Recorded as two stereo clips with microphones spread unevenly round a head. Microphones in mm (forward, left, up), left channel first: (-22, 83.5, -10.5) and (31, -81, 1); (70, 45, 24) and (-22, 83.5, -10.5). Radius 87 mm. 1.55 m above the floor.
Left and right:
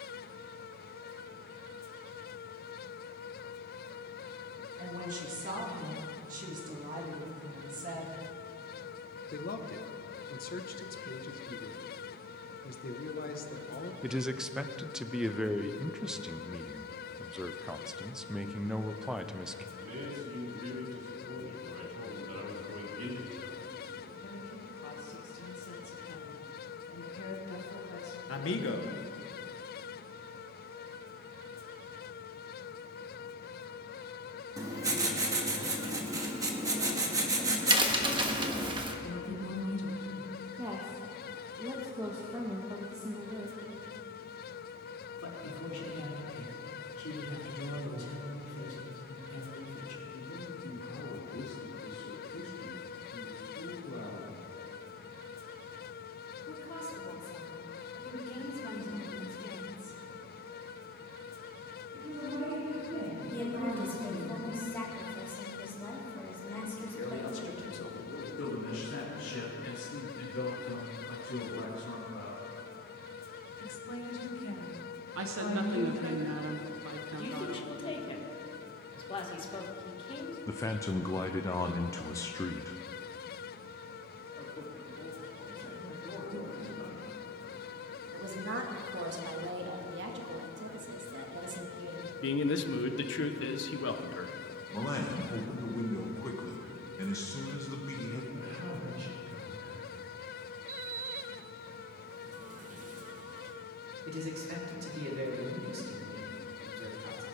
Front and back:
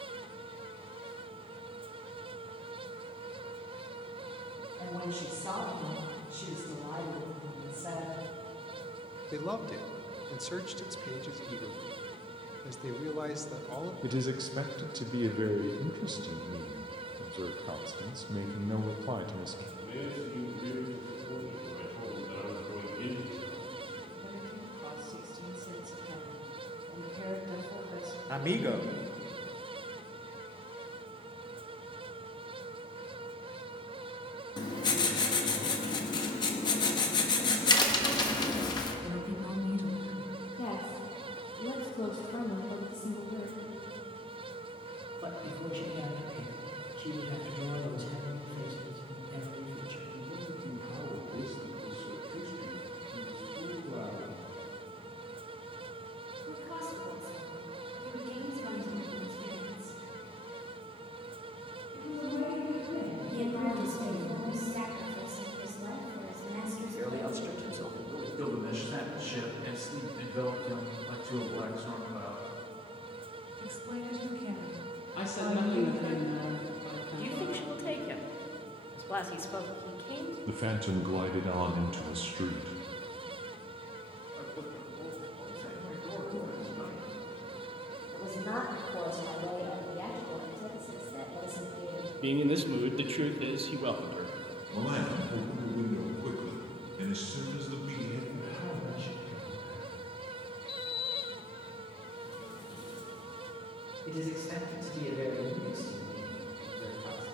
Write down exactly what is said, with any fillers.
And when she saw him, she was delighted with him and said, They loved it and searched its pages eagerly, as they realized that all of It is expected to be a very interesting meeting, observed Constance, making no reply to Miss Kate. Amigo. Yes, let's close firmly for the single word. But before she got there, she would have to draw those heavenly faces in every feature. How distant is so tasty and so loud. What cost it was? It regains one's experience. He admired his faithful, sacrificing his life for his master's barely outstripped himself. Gilgamesh sat in the ship and sleep enveloped him like two of black storm cloud. Explain as you can. I said nothing that I know. Do you think she will take him? As Blasi spoke, he came. The phantom glided on into a street. Being in this mood, the truth is, he welcomed her. Milan opened the window quickly, and as soon as the bee hit the house, it is expected to be a very interesting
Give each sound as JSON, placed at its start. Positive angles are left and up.
{"t": 4.8, "sound": "a woman speaking", "azimuth_deg": -120, "distance_m": 2.0}
{"t": 9.3, "sound": "a man speaking", "azimuth_deg": 65, "distance_m": 1.2}
{"t": 14.0, "sound": "a man speaking", "azimuth_deg": -160, "distance_m": 0.6}
{"t": 19.8, "sound": "a man speaking", "azimuth_deg": -80, "distance_m": 3.5}
{"t": 24.2, "sound": "a woman speaking", "azimuth_deg": 115, "distance_m": 2.0}
{"t": 28.3, "sound": "a man speaking", "azimuth_deg": 90, "distance_m": 1.3}
{"t": 34.6, "sound": "writing", "azimuth_deg": -5, "distance_m": 1.4}
{"t": 37.7, "sound": "a crack", "azimuth_deg": -15, "distance_m": 1.3}
{"t": 39.0, "sound": "a woman speaking", "azimuth_deg": 80, "distance_m": 2.5}
{"t": 40.6, "sound": "a woman speaking", "azimuth_deg": 0, "distance_m": 1.4}
{"t": 45.2, "sound": "a man speaking", "azimuth_deg": 115, "distance_m": 4.5}
{"t": 50.1, "sound": "a man speaking", "azimuth_deg": 130, "distance_m": 2.5}
{"t": 56.4, "sound": "a woman speaking", "azimuth_deg": 155, "distance_m": 3.5}
{"t": 61.9, "sound": "a woman speaking", "azimuth_deg": -25, "distance_m": 5.5}
{"t": 63.3, "sound": "a woman speaking", "azimuth_deg": -175, "distance_m": 4.0}
{"t": 66.8, "sound": "a man speaking", "azimuth_deg": 90, "distance_m": 2.5}
{"t": 68.4, "sound": "a man speaking", "azimuth_deg": 95, "distance_m": 3.0}
{"t": 73.6, "sound": "a woman speaking", "azimuth_deg": 130, "distance_m": 2.0}
{"t": 75.2, "sound": "a woman speaking", "azimuth_deg": -65, "distance_m": 1.0}
{"t": 77.2, "sound": "a woman speaking", "azimuth_deg": 45, "distance_m": 1.7}
{"t": 80.5, "sound": "a man speaking", "azimuth_deg": 180, "distance_m": 0.5}
{"t": 84.4, "sound": "a man speaking", "azimuth_deg": 45, "distance_m": 2.5}
{"t": 86.3, "sound": "a toilet flushing", "azimuth_deg": -80, "distance_m": 5.0}
{"t": 88.1, "sound": "a woman speaking", "azimuth_deg": -95, "distance_m": 1.7}
{"t": 92.2, "sound": "a man speaking", "azimuth_deg": 135, "distance_m": 1.0}
{"t": 94.7, "sound": "a man speaking", "azimuth_deg": 180, "distance_m": 2.0}
{"t": 98.3, "sound": "a man speaking", "azimuth_deg": -55, "distance_m": 5.5}
{"t": 100.7, "sound": "a sliding door", "azimuth_deg": -35, "distance_m": 1.0}
{"t": 104.0, "sound": "a man speaking", "azimuth_deg": -110, "distance_m": 3.0}